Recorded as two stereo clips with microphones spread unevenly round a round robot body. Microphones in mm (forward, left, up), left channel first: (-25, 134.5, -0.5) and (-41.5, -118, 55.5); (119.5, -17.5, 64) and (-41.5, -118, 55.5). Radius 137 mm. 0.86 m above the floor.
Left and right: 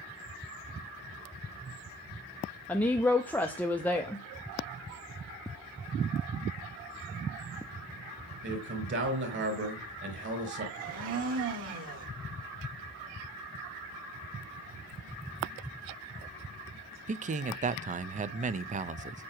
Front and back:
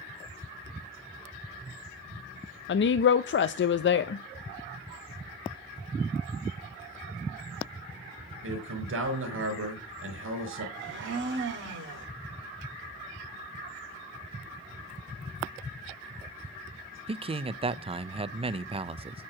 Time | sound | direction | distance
2.7 | a woman speaking | 10° left | 0.6 m
8.4 | a man speaking | 140° right | 4 m
10.8 | a blender | 130° right | 3.5 m
17.1 | a man speaking | 155° right | 0.5 m